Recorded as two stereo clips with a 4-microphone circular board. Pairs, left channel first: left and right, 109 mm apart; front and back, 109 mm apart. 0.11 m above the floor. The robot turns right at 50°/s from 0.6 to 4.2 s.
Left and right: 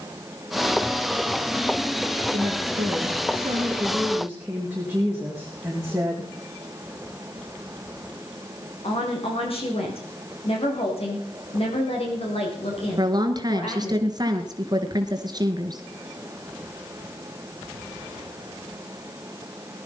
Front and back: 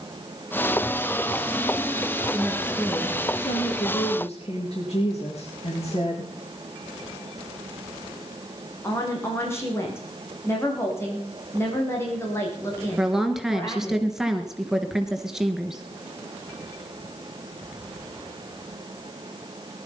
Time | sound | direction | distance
2.3 | a woman speaking | 100° right | 6.5 m
8.8 | a woman speaking | 65° left | 7 m
13.0 | a woman speaking | 95° right | 2 m